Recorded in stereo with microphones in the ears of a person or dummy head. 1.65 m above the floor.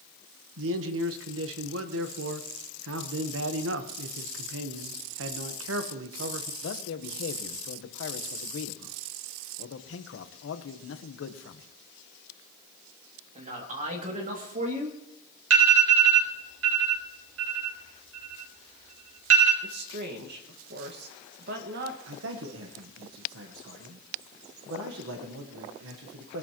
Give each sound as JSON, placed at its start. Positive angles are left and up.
{"t": 0.6, "sound": "a man speaking", "side_deg": -80, "distance_m": 1.2}
{"t": 6.6, "sound": "a man speaking", "side_deg": 80, "distance_m": 1.2}
{"t": 13.3, "sound": "a man speaking", "side_deg": -35, "distance_m": 2.5}
{"t": 15.5, "sound": "an alarm", "side_deg": -80, "distance_m": 4.5}
{"t": 19.6, "sound": "a woman speaking", "side_deg": -50, "distance_m": 1.8}
{"t": 22.1, "sound": "a man speaking", "side_deg": -70, "distance_m": 1.3}